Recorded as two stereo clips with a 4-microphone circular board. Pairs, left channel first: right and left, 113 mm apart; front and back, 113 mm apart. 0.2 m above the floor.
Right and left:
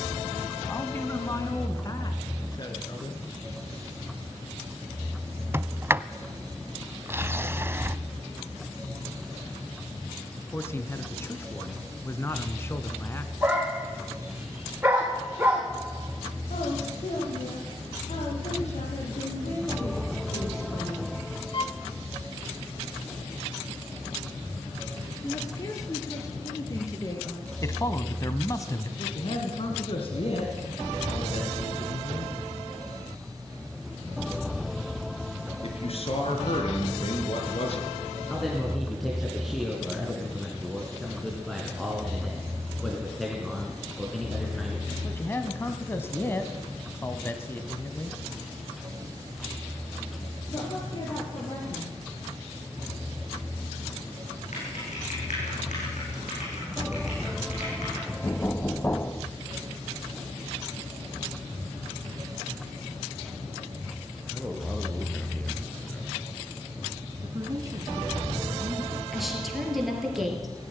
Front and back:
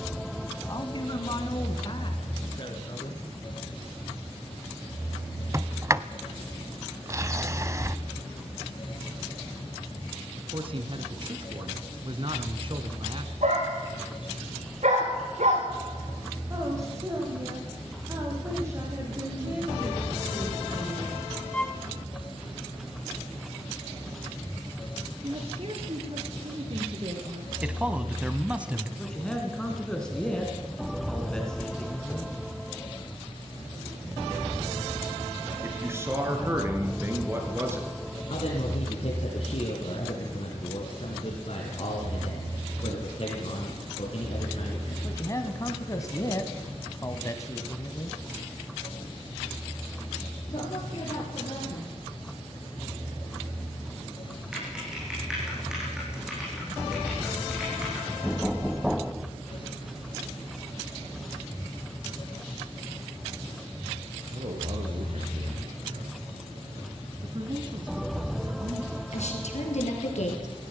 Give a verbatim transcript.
I'll give him my own back. fourteen pedicle switchboard was not on the shoulder by accident. It followed that there must have been. It hasn't controversy yet. If you saw her hurt anything, what was it? How then will he pick up a shield or other implement to work some good plan all in the head, whether it was taken on or any other kind of thing? It hasn't controversy yet, called Betsy indignantly. What must be about the weapon? As she turned in at the gate,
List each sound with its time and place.
0.7 s a man speaking: 25° right, 1.9 m; by 3.2 s 45° right, 3.5 m
5.5 s a sliding door: 140° left, 0.6 m
10.4 s a man speaking: 155° right, 1.6 m
13.4 s a dog barking: 165° left, 8 m
16.5 s a woman speaking: 115° right, 7.5 m
21.5 s a violin: 75° right, 1.4 m
25.2 s a woman speaking: 150° right, 3 m
27.6 s a man speaking: 110° right, 1.2 m
29.0 s a man speaking: 80° right, 2 m
35.6 s a man speaking: 115° right, 3.5 m
38.3 s a man speaking: straight ahead, 3 m
45.0 s a man speaking: 35° right, 1.2 m
50.5 s a woman speaking: 45° right, 5 m
54.5 s typing on a keyboard: 95° right, 9.5 m
58.2 s knocking: 95° right, 0.6 m
64.1 s a man speaking: 170° right, 3.5 m
67.2 s a woman speaking: 145° left, 1.9 m
69.1 s a woman speaking: straight ahead, 4.5 m